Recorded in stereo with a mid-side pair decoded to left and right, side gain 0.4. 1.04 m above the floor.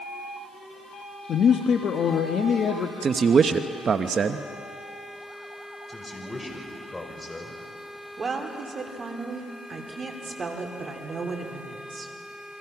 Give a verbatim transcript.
The newspaper owner and the advertiser... Since you wish it, Bobby said. Since you wish it, Bobby said. Well, he said finally, I can't spell it, but I know what it means.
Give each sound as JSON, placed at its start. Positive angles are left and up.
{"t": 1.3, "sound": "a man speaking", "azimuth_deg": 60, "distance_m": 1.2}
{"t": 3.0, "sound": "a man speaking", "azimuth_deg": -50, "distance_m": 1.0}
{"t": 5.9, "sound": "a man speaking", "azimuth_deg": 15, "distance_m": 5.0}
{"t": 8.2, "sound": "a woman speaking", "azimuth_deg": -45, "distance_m": 3.5}